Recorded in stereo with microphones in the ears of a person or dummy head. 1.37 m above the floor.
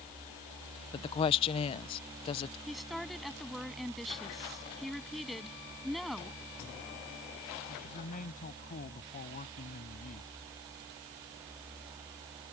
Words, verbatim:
But the question is, does it... He started at the word ambitious. He repeated, no. It remained so cool before working in the yeast.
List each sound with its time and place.
0.9 s a woman speaking: 30° left (ahead or behind)
2.7 s a woman speaking: 5° right (ahead or behind)
7.7 s a man speaking: 40° left (ahead or behind)